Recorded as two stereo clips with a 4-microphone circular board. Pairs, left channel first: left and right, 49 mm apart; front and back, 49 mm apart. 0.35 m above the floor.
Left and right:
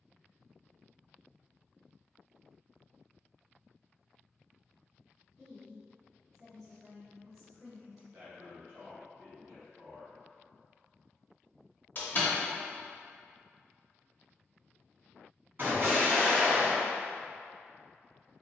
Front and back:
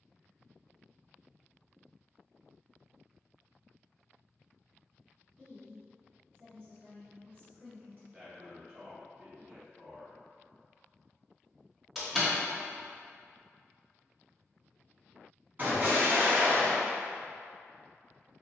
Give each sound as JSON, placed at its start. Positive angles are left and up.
{"t": 5.4, "sound": "a woman speaking", "azimuth_deg": -170, "distance_m": 2.0}
{"t": 8.1, "sound": "a man speaking", "azimuth_deg": -115, "distance_m": 1.7}
{"t": 11.9, "sound": "a door slam", "azimuth_deg": 95, "distance_m": 0.9}
{"t": 15.6, "sound": "an explosion", "azimuth_deg": -135, "distance_m": 1.2}